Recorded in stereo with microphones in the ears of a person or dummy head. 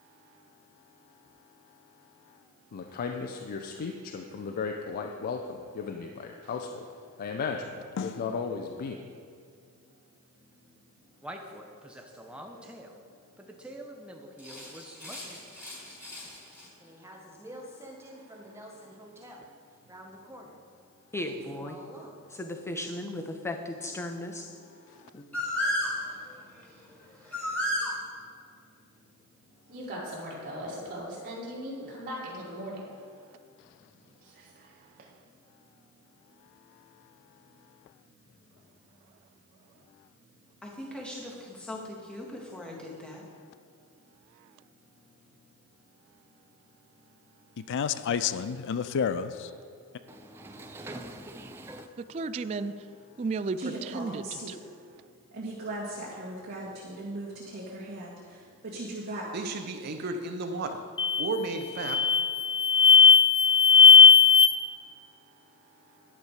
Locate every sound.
2.7 s a man speaking: 55° left (ahead or behind), 0.8 m
8.0 s a snare drum: 60° left (ahead or behind), 0.6 m
11.2 s a man speaking: 10° right (ahead or behind), 0.8 m
14.4 s a rattle: 10° left (ahead or behind), 4.5 m
16.8 s a woman speaking: 20° right (ahead or behind), 1.6 m
21.1 s a woman speaking: 15° left (ahead or behind), 1.0 m
25.3 s a bird: 5° left (ahead or behind), 3 m
29.7 s a woman speaking: 50° right (ahead or behind), 5 m
34.2 s whispering: 50° right (ahead or behind), 1.5 m
40.6 s a woman speaking: centre (ahead or behind), 2 m
47.6 s a man speaking: 75° left (ahead or behind), 0.7 m
50.1 s a sliding door: 10° right (ahead or behind), 0.7 m
52.0 s a woman speaking: 35° right (ahead or behind), 0.5 m
53.6 s a woman speaking: 60° right (ahead or behind), 2.0 m
59.3 s a man speaking: 60° right (ahead or behind), 1.0 m
61.0 s an explosion: 30° left (ahead or behind), 0.6 m